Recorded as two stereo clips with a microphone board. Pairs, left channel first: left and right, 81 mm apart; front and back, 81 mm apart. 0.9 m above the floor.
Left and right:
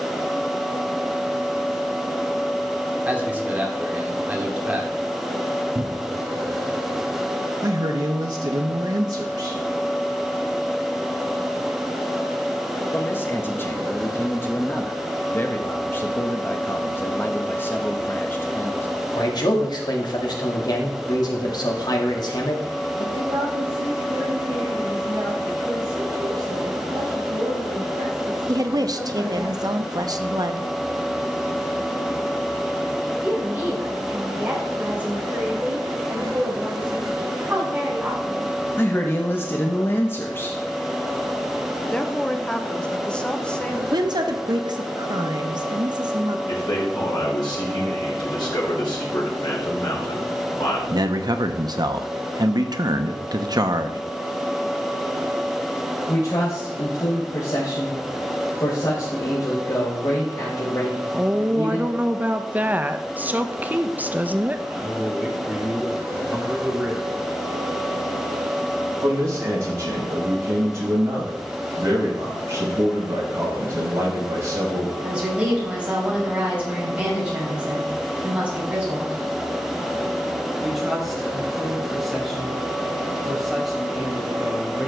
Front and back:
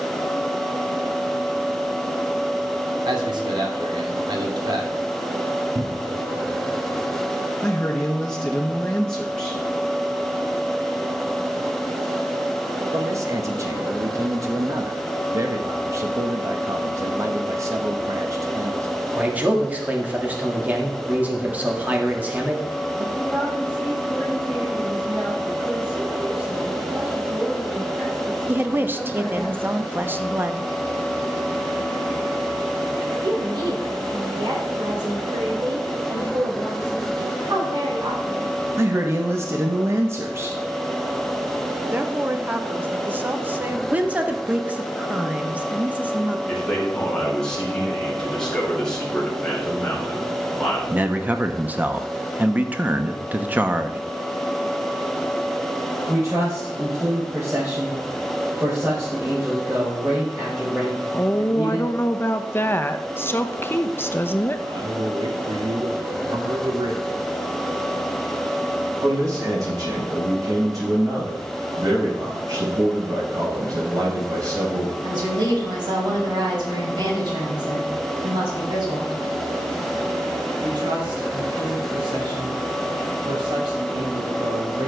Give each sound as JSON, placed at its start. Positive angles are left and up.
{"t": 3.1, "sound": "a man speaking", "azimuth_deg": -160, "distance_m": 1.9}
{"t": 5.8, "sound": "a cupboard door", "azimuth_deg": -150, "distance_m": 0.8}
{"t": 7.6, "sound": "a man speaking", "azimuth_deg": -80, "distance_m": 0.8}
{"t": 12.9, "sound": "a man speaking", "azimuth_deg": 145, "distance_m": 1.3}
{"t": 19.2, "sound": "a man speaking", "azimuth_deg": 110, "distance_m": 1.9}
{"t": 23.1, "sound": "a woman speaking", "azimuth_deg": -105, "distance_m": 5.5}
{"t": 28.5, "sound": "a woman speaking", "azimuth_deg": -120, "distance_m": 0.8}
{"t": 33.2, "sound": "a woman speaking", "azimuth_deg": -160, "distance_m": 3.0}
{"t": 38.8, "sound": "a man speaking", "azimuth_deg": 140, "distance_m": 0.9}
{"t": 41.9, "sound": "a woman speaking", "azimuth_deg": 150, "distance_m": 0.8}
{"t": 43.9, "sound": "a woman speaking", "azimuth_deg": -110, "distance_m": 1.1}
{"t": 46.5, "sound": "a man speaking", "azimuth_deg": 80, "distance_m": 3.5}
{"t": 50.9, "sound": "a man speaking", "azimuth_deg": -115, "distance_m": 0.9}
{"t": 56.1, "sound": "a man speaking", "azimuth_deg": 120, "distance_m": 3.5}
{"t": 61.1, "sound": "a woman speaking", "azimuth_deg": -40, "distance_m": 0.6}
{"t": 64.6, "sound": "a man speaking", "azimuth_deg": -165, "distance_m": 2.5}
{"t": 69.0, "sound": "a man speaking", "azimuth_deg": -140, "distance_m": 5.0}
{"t": 75.0, "sound": "a woman speaking", "azimuth_deg": -160, "distance_m": 5.5}
{"t": 80.6, "sound": "a man speaking", "azimuth_deg": 180, "distance_m": 4.0}